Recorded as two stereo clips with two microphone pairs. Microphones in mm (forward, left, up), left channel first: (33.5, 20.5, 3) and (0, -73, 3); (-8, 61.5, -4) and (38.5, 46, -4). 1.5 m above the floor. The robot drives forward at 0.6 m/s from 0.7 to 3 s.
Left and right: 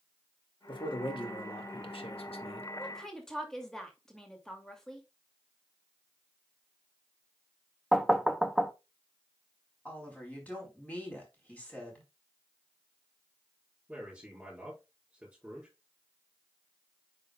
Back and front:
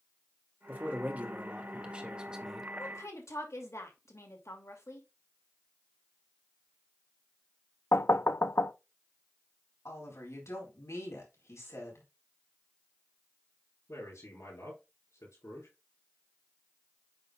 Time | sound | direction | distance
0.7 | a man speaking | 35° left | 2 m
2.8 | a woman speaking | 155° left | 2 m
7.9 | knocking | 160° left | 0.6 m
9.8 | a woman speaking | 145° left | 4 m
13.9 | a man speaking | 170° left | 4 m